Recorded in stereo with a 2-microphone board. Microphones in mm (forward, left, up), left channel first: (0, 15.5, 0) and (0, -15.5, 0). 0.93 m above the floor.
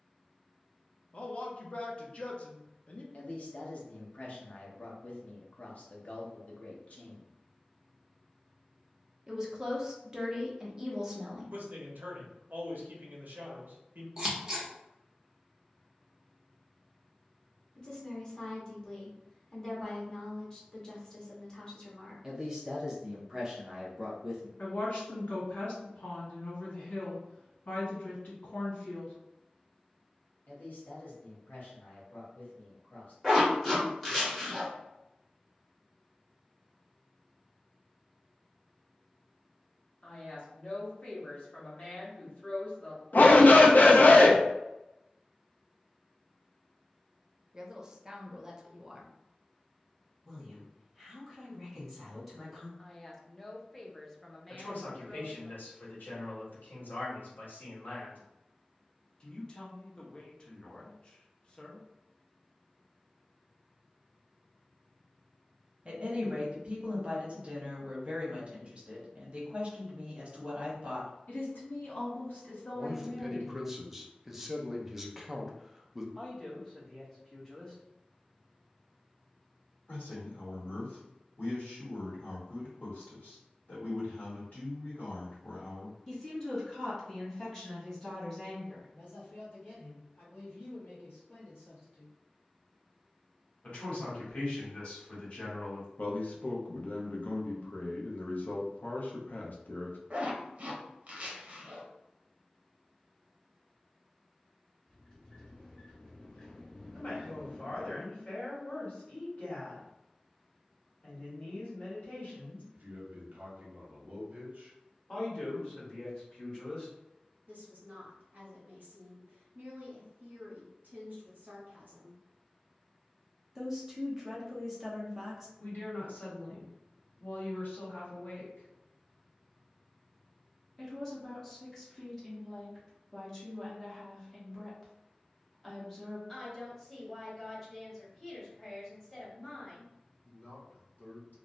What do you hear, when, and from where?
1.1 s a man speaking: 40° left (ahead or behind), 0.6 m
3.1 s a man speaking: 45° left (ahead or behind), 0.8 m
9.3 s a woman speaking: 15° right (ahead or behind), 0.7 m
11.5 s a man speaking: 65° right (ahead or behind), 0.7 m
14.2 s scissors: 20° right (ahead or behind), 0.8 m
17.8 s a woman speaking: 25° left (ahead or behind), 1.0 m
22.2 s a man speaking: 15° right (ahead or behind), 0.9 m
24.6 s a woman speaking: 65° left (ahead or behind), 1.6 m
30.5 s a man speaking: 65° left (ahead or behind), 1.5 m
33.2 s a zipper: 5° left (ahead or behind), 1.1 m
40.0 s a woman speaking: 40° left (ahead or behind), 1.1 m
43.1 s a shout: 65° left (ahead or behind), 0.5 m
47.5 s a woman speaking: 20° right (ahead or behind), 0.6 m
50.2 s a woman speaking: 10° left (ahead or behind), 1.3 m
52.8 s a woman speaking: 10° left (ahead or behind), 0.6 m
54.5 s a man speaking: 75° left (ahead or behind), 1.2 m
59.2 s a man speaking: 30° left (ahead or behind), 0.8 m
65.8 s a woman speaking: 35° right (ahead or behind), 0.9 m
71.3 s a woman speaking: 70° left (ahead or behind), 1.6 m
72.8 s a man speaking: 5° right (ahead or behind), 0.5 m
76.2 s a man speaking: 10° left (ahead or behind), 0.8 m
79.9 s a man speaking: 75° left (ahead or behind), 1.2 m
86.1 s a woman speaking: 15° left (ahead or behind), 1.4 m
88.9 s a man speaking: 75° left (ahead or behind), 1.5 m
93.6 s a man speaking: 40° left (ahead or behind), 1.3 m
96.0 s a man speaking: 60° left (ahead or behind), 0.6 m
100.1 s a zipper: 40° right (ahead or behind), 0.7 m
104.9 s a sliding door: 20° left (ahead or behind), 1.0 m
106.9 s a woman speaking: 55° left (ahead or behind), 1.4 m
112.7 s a man speaking: 45° right (ahead or behind), 1.0 m
115.1 s a man speaking: 35° left (ahead or behind), 1.3 m
117.5 s a woman speaking: 60° right (ahead or behind), 1.0 m
123.5 s a woman speaking: 10° right (ahead or behind), 0.7 m
125.6 s a woman speaking: 70° left (ahead or behind), 1.3 m
130.8 s a woman speaking: 10° left (ahead or behind), 1.0 m
136.3 s a woman speaking: 5° left (ahead or behind), 1.3 m
140.2 s a man speaking: 70° left (ahead or behind), 1.3 m